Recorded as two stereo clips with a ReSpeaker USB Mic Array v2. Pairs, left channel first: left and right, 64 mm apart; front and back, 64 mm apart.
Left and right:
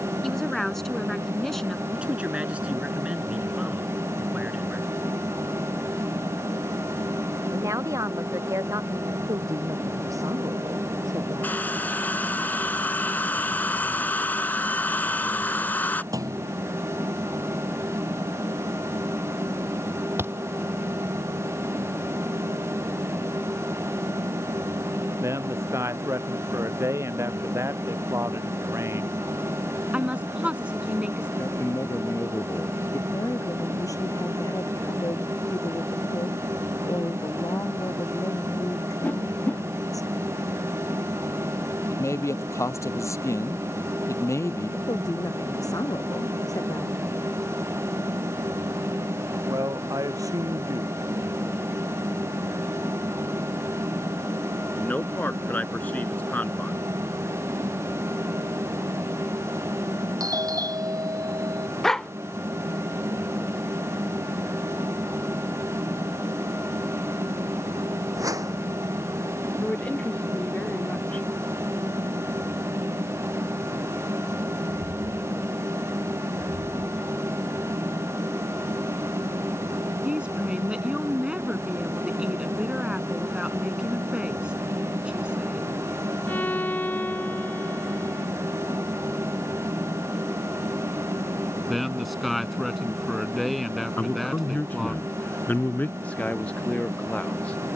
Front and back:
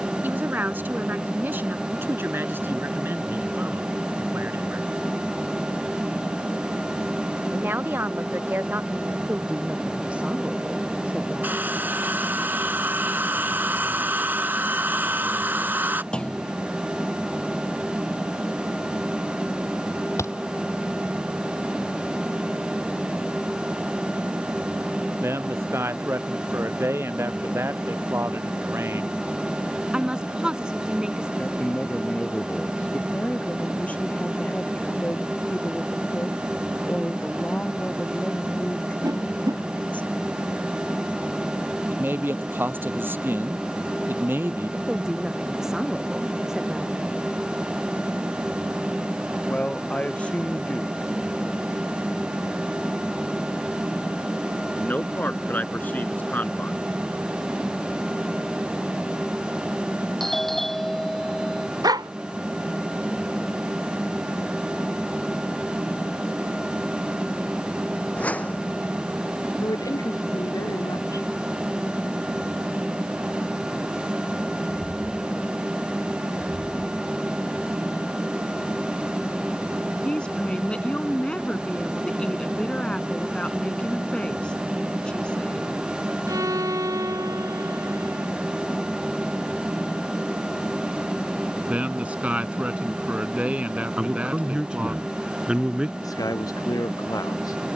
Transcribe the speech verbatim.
He was aroused to a recognition of Which would your majesty recommend being followed? Inquired Edward. Now the onlooker dared not be completely looking dishonorable, said Jack. Then the sky threatened for a day, and after that they plotted to rain. I must positively make this... Captain Mulder went overboard. The married women usually have the head covered either with a hood or with a long robe of linen weaved. It may be at the cost of his skin. It may be... But they do nothing dishonorable, said Ralph. Well, I have seen you do things. In no part could I perceive its confines. That you'll never be able to eat a bitter apple without making a face, she said. Then the sky threatened for a day, and after that they plotted. And we'll make the sky was clear of clouds.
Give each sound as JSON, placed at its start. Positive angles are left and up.
{"t": 0.2, "sound": "a woman speaking", "azimuth_deg": 170}
{"t": 1.9, "sound": "a man speaking", "azimuth_deg": -150}
{"t": 7.5, "sound": "a woman speaking", "azimuth_deg": -125}
{"t": 9.3, "sound": "a woman speaking", "azimuth_deg": -110}
{"t": 11.4, "sound": "a hair dryer", "azimuth_deg": 135}
{"t": 16.1, "sound": "a clunk", "azimuth_deg": -75}
{"t": 20.2, "sound": "a thud", "azimuth_deg": -40}
{"t": 25.2, "sound": "a man speaking", "azimuth_deg": -130}
{"t": 29.9, "sound": "a woman speaking", "azimuth_deg": -125}
{"t": 31.4, "sound": "a man speaking", "azimuth_deg": 70}
{"t": 33.1, "sound": "a woman speaking", "azimuth_deg": 70}
{"t": 39.0, "sound": "a whoosh", "azimuth_deg": 155}
{"t": 41.9, "sound": "a man speaking", "azimuth_deg": 125}
{"t": 44.9, "sound": "a woman speaking", "azimuth_deg": 100}
{"t": 49.5, "sound": "a man speaking", "azimuth_deg": -70}
{"t": 54.8, "sound": "a man speaking", "azimuth_deg": 45}
{"t": 60.2, "sound": "a doorbell", "azimuth_deg": -85}
{"t": 61.8, "sound": "a dog barking", "azimuth_deg": 175}
{"t": 68.2, "sound": "a whoosh", "azimuth_deg": -65}
{"t": 69.6, "sound": "a woman speaking", "azimuth_deg": 25}
{"t": 74.7, "sound": "footsteps", "azimuth_deg": -65}
{"t": 80.0, "sound": "a woman speaking", "azimuth_deg": -50}
{"t": 86.3, "sound": "a violin", "azimuth_deg": 150}
{"t": 91.7, "sound": "a man speaking", "azimuth_deg": 180}
{"t": 94.0, "sound": "a man speaking", "azimuth_deg": 115}
{"t": 96.0, "sound": "a man speaking", "azimuth_deg": 20}